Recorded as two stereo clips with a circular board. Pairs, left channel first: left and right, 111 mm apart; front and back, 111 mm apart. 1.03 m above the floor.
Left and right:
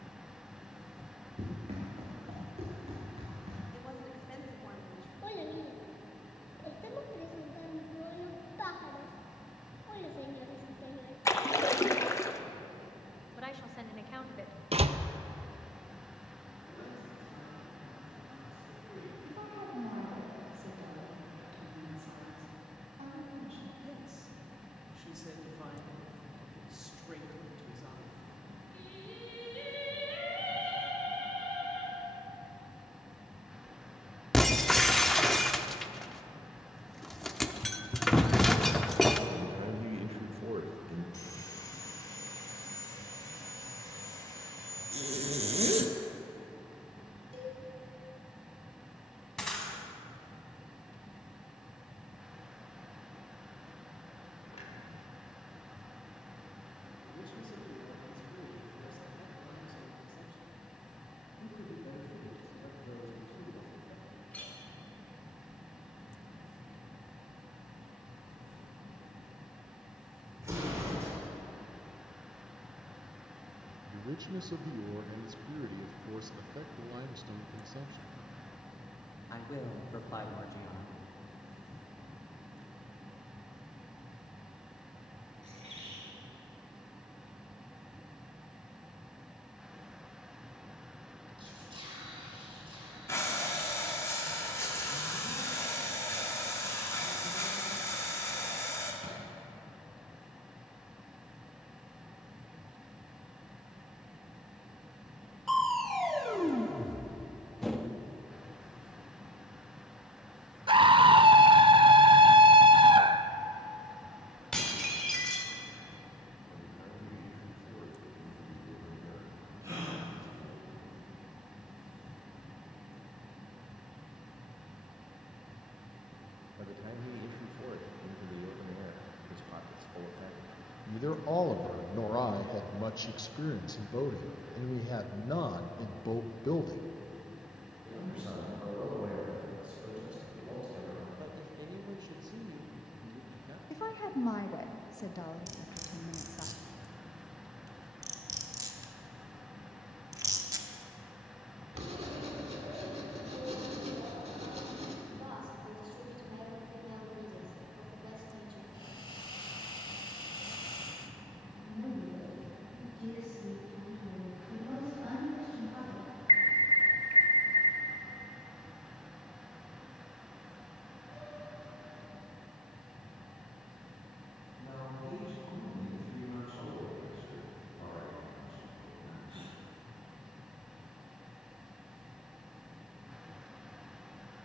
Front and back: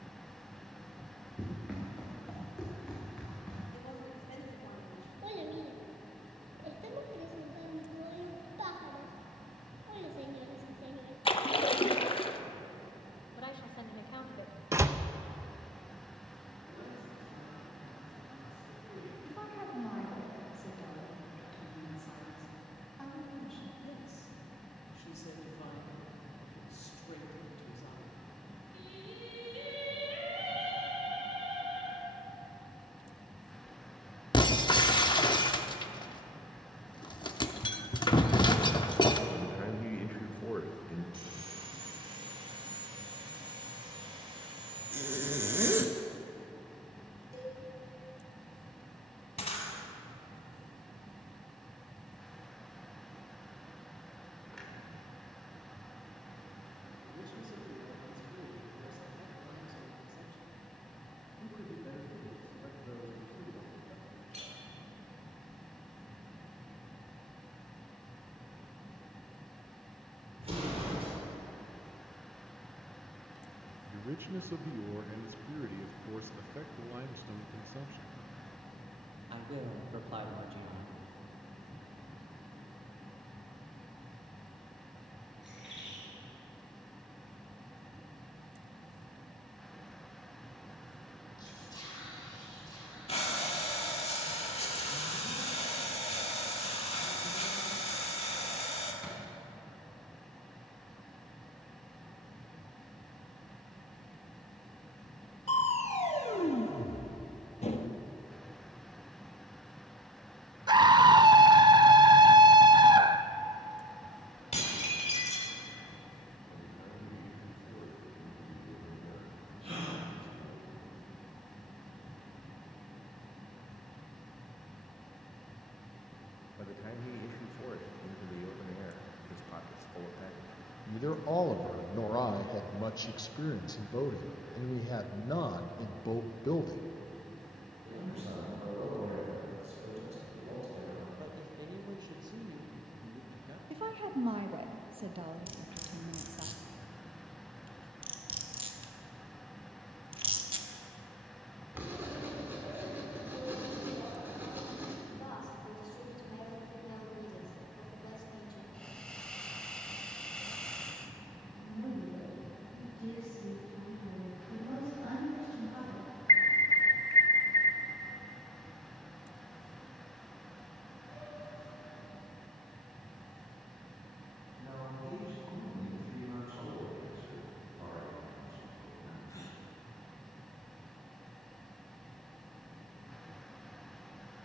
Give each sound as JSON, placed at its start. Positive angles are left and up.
{"t": 1.4, "sound": "running footsteps", "azimuth_deg": -100, "distance_m": 4.5}
{"t": 3.7, "sound": "a woman speaking", "azimuth_deg": 5, "distance_m": 2.5}
{"t": 5.2, "sound": "a child speaking", "azimuth_deg": 160, "distance_m": 1.3}
{"t": 11.2, "sound": "a splash", "azimuth_deg": 30, "distance_m": 0.7}
{"t": 13.4, "sound": "a woman speaking", "azimuth_deg": 0, "distance_m": 1.0}
{"t": 14.7, "sound": "a door slam", "azimuth_deg": -115, "distance_m": 0.5}
{"t": 16.6, "sound": "a man speaking", "azimuth_deg": 150, "distance_m": 3.5}
{"t": 19.2, "sound": "a woman speaking", "azimuth_deg": -85, "distance_m": 3.5}
{"t": 23.8, "sound": "a woman speaking", "azimuth_deg": -5, "distance_m": 2.5}
{"t": 28.7, "sound": "singing", "azimuth_deg": 165, "distance_m": 2.5}
{"t": 34.3, "sound": "breaking glass", "azimuth_deg": 5, "distance_m": 0.7}
{"t": 39.3, "sound": "a man speaking", "azimuth_deg": -75, "distance_m": 1.0}
{"t": 41.1, "sound": "sawing", "azimuth_deg": 145, "distance_m": 1.4}
{"t": 44.9, "sound": "a zipper", "azimuth_deg": -110, "distance_m": 0.7}
{"t": 47.3, "sound": "a cowbell", "azimuth_deg": -120, "distance_m": 3.0}
{"t": 49.4, "sound": "breaking glass", "azimuth_deg": 5, "distance_m": 1.9}
{"t": 54.5, "sound": "a clunk", "azimuth_deg": 85, "distance_m": 1.9}
{"t": 57.0, "sound": "a man speaking", "azimuth_deg": 130, "distance_m": 2.0}
{"t": 61.4, "sound": "a man speaking", "azimuth_deg": 75, "distance_m": 1.7}
{"t": 64.3, "sound": "a clink", "azimuth_deg": 165, "distance_m": 2.5}
{"t": 70.4, "sound": "an explosion", "azimuth_deg": -155, "distance_m": 4.0}
{"t": 73.9, "sound": "a man speaking", "azimuth_deg": -120, "distance_m": 0.5}
{"t": 79.3, "sound": "a man speaking", "azimuth_deg": 150, "distance_m": 1.3}
{"t": 85.4, "sound": "a bird", "azimuth_deg": -95, "distance_m": 4.0}
{"t": 91.4, "sound": "whispering", "azimuth_deg": -55, "distance_m": 4.5}
{"t": 93.1, "sound": "breathing", "azimuth_deg": 25, "distance_m": 1.8}
{"t": 99.0, "sound": "a thud", "azimuth_deg": -95, "distance_m": 3.0}
{"t": 105.5, "sound": "crushing", "azimuth_deg": 0, "distance_m": 0.8}
{"t": 110.7, "sound": "a scream", "azimuth_deg": -130, "distance_m": 0.5}
{"t": 114.5, "sound": "dishes clattering", "azimuth_deg": 5, "distance_m": 3.5}
{"t": 116.5, "sound": "a man speaking", "azimuth_deg": 35, "distance_m": 2.0}
{"t": 119.6, "sound": "a gasp", "azimuth_deg": -155, "distance_m": 5.0}
{"t": 126.6, "sound": "a man speaking", "azimuth_deg": -60, "distance_m": 0.9}
{"t": 130.9, "sound": "a man speaking", "azimuth_deg": 45, "distance_m": 0.7}
{"t": 137.8, "sound": "a man speaking", "azimuth_deg": -170, "distance_m": 3.5}
{"t": 141.2, "sound": "a woman speaking", "azimuth_deg": -135, "distance_m": 1.3}
{"t": 143.7, "sound": "a woman speaking", "azimuth_deg": 145, "distance_m": 0.8}
{"t": 145.5, "sound": "cutlery clinking", "azimuth_deg": -145, "distance_m": 1.0}
{"t": 151.8, "sound": "writing", "azimuth_deg": -110, "distance_m": 2.0}
{"t": 155.1, "sound": "a woman speaking", "azimuth_deg": -50, "distance_m": 3.0}
{"t": 158.7, "sound": "a hiss", "azimuth_deg": 80, "distance_m": 1.1}
{"t": 161.6, "sound": "a woman speaking", "azimuth_deg": -145, "distance_m": 5.0}
{"t": 166.3, "sound": "an alarm", "azimuth_deg": 55, "distance_m": 0.8}
{"t": 171.1, "sound": "a piano", "azimuth_deg": 120, "distance_m": 5.0}
{"t": 174.6, "sound": "a man speaking", "azimuth_deg": 115, "distance_m": 6.0}
{"t": 179.3, "sound": "a gasp", "azimuth_deg": -60, "distance_m": 2.0}